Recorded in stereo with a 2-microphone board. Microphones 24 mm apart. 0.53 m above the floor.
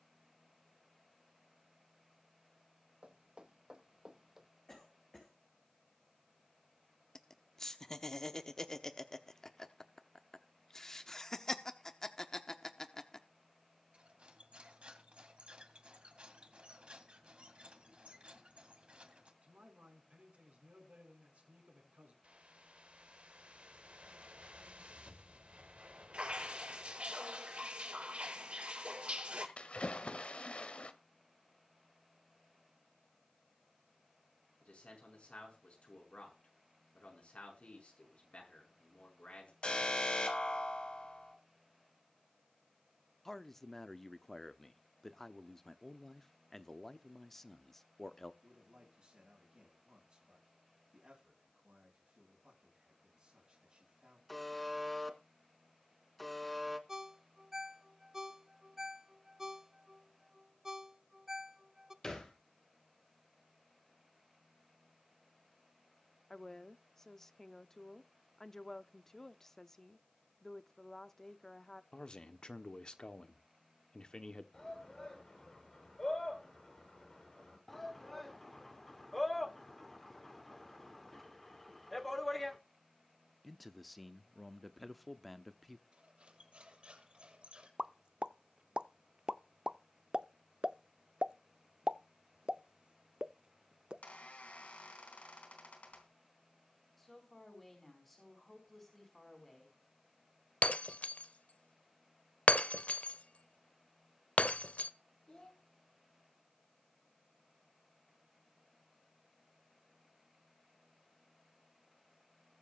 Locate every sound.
3.0 s footsteps: 60° right (ahead or behind), 1.6 m; by 4.5 s 15° right (ahead or behind), 1.3 m
4.7 s a cough: 25° left (ahead or behind), 3.5 m
7.2 s laughter: 25° left (ahead or behind), 0.9 m
13.9 s cutlery clinking: 45° right (ahead or behind), 1.9 m
19.4 s a man speaking: 75° right (ahead or behind), 6 m
22.2 s a whoosh: 60° right (ahead or behind), 1.9 m
26.1 s dripping: 60° right (ahead or behind), 6.5 m
29.6 s a splash: 55° left (ahead or behind), 1.4 m
34.6 s a man speaking: 55° left (ahead or behind), 6 m
39.6 s an alarm: 45° left (ahead or behind), 3.5 m
43.2 s a man speaking: 15° left (ahead or behind), 0.7 m
48.4 s a man speaking: 45° right (ahead or behind), 4.5 m
54.3 s a buzzer: 5° left (ahead or behind), 1.9 m
56.9 s a ringtone: 20° right (ahead or behind), 0.7 m
62.0 s a thud: 25° left (ahead or behind), 4.5 m
66.3 s a woman speaking: 20° left (ahead or behind), 0.7 m
71.9 s a man speaking: 40° left (ahead or behind), 1.2 m
74.5 s a shout: 25° left (ahead or behind), 7 m
77.7 s a shout: 10° left (ahead or behind), 1.3 m
83.4 s a man speaking: centre (ahead or behind), 0.6 m
85.9 s cutlery clinking: 50° right (ahead or behind), 6.5 m
87.8 s a pop: 40° right (ahead or behind), 0.6 m
93.9 s a squeak: 80° left, 3 m
97.0 s a woman speaking: 5° left (ahead or behind), 5.5 m
100.6 s breaking glass: 80° left, 0.8 m
105.3 s a child speaking: 40° left (ahead or behind), 1.8 m